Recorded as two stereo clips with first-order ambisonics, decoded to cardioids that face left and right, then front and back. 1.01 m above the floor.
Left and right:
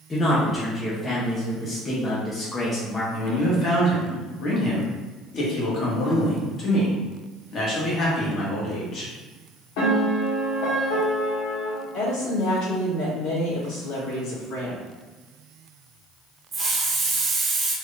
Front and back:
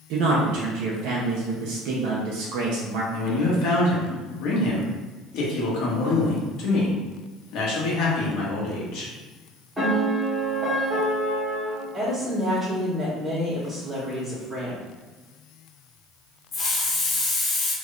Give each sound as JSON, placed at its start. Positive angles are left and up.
{"t": 0.1, "sound": "a man speaking", "azimuth_deg": 165, "distance_m": 0.6}
{"t": 3.1, "sound": "a man speaking", "azimuth_deg": 35, "distance_m": 1.2}
{"t": 9.8, "sound": "a piano", "azimuth_deg": 95, "distance_m": 1.3}
{"t": 11.9, "sound": "a woman speaking", "azimuth_deg": 95, "distance_m": 1.6}
{"t": 16.5, "sound": "a hiss", "azimuth_deg": -45, "distance_m": 0.7}